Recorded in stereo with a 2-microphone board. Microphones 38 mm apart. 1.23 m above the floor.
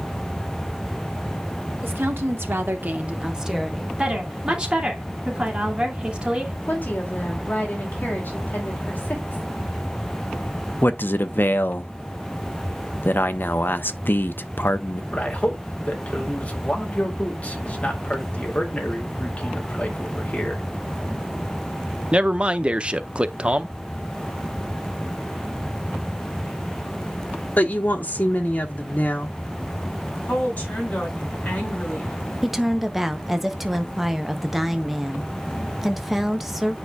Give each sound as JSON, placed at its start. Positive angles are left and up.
{"t": 1.8, "sound": "a woman speaking", "side_deg": -70, "distance_m": 2.0}
{"t": 4.0, "sound": "a woman speaking", "side_deg": -30, "distance_m": 2.5}
{"t": 6.7, "sound": "a woman speaking", "side_deg": 50, "distance_m": 2.5}
{"t": 10.8, "sound": "a man speaking", "side_deg": 60, "distance_m": 0.7}
{"t": 15.1, "sound": "a man speaking", "side_deg": 30, "distance_m": 2.0}
{"t": 22.1, "sound": "a man speaking", "side_deg": -30, "distance_m": 0.6}
{"t": 27.6, "sound": "a woman speaking", "side_deg": 55, "distance_m": 0.8}
{"t": 30.3, "sound": "a woman speaking", "side_deg": 35, "distance_m": 4.5}
{"t": 32.4, "sound": "a woman speaking", "side_deg": -10, "distance_m": 0.6}